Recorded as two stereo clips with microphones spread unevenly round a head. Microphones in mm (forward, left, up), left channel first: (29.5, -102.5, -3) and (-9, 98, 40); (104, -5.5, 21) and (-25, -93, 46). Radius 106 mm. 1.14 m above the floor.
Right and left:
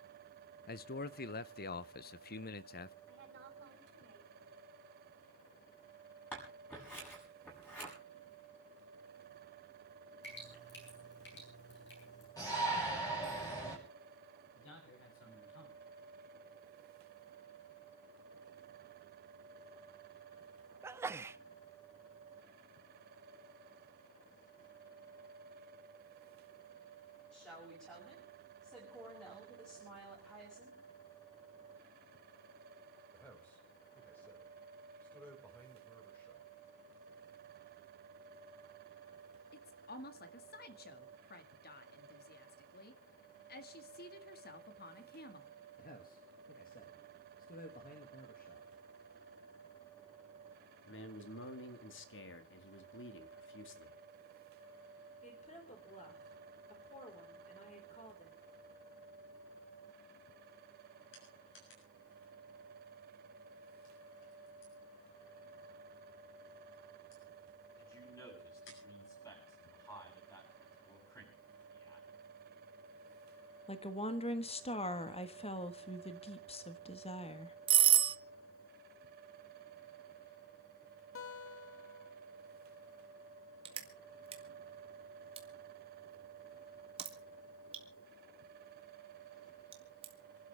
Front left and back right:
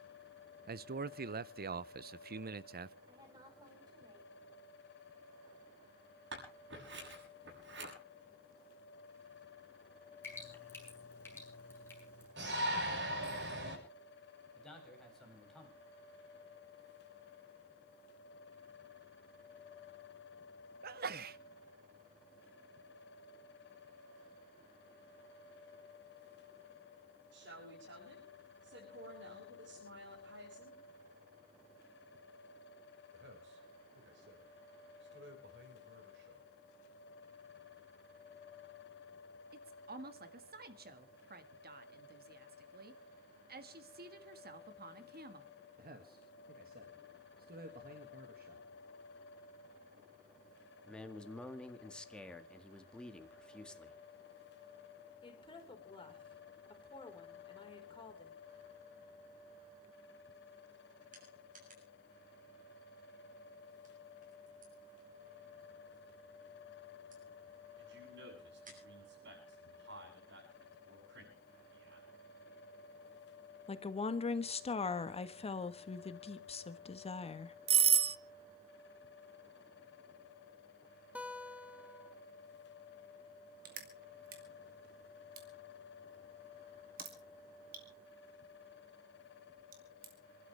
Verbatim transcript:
As Dorothy left the office a few minutes after, the doctor had some tongue. Shall we tell him? Said Coronel with a smile at Hyacinth. The house, like I said, stood out behind the barber shop. It's almost like a sideshow, cried Dot enthusiastically, as she seated herself upon a camel. The house, like I said, stood out behind the barber shop. The man was moaning and scared, and he was bleeding profusely. He'd put up a bluff, a poor one, and I had called it. Did you notice the green specks high at that or print? Like a wandering star, I fell through the deeps of desire.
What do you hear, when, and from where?
0.7 s a man speaking: 120° right, 0.6 m
3.1 s a woman speaking: 145° left, 4.5 m
6.3 s scissors: 160° right, 7 m
10.2 s dripping: 40° right, 7.5 m
12.4 s a shout: 155° right, 6.5 m
14.6 s a man speaking: 50° right, 7 m
20.8 s a sneeze: 175° right, 0.6 m
27.3 s a woman speaking: 165° right, 6.5 m
33.1 s a man speaking: 160° right, 5 m
39.5 s a woman speaking: 125° right, 1.9 m
45.8 s a man speaking: 120° right, 2 m
50.9 s a man speaking: 50° right, 1.9 m
55.2 s a woman speaking: 25° right, 4.5 m
61.1 s crushing: 110° right, 7 m
67.8 s a man speaking: 155° right, 8.5 m
73.7 s a woman speaking: 15° right, 1.3 m
77.7 s a doorbell: 170° left, 0.6 m
81.2 s a guitar: 65° right, 1.9 m
83.7 s crushing: 170° left, 1.9 m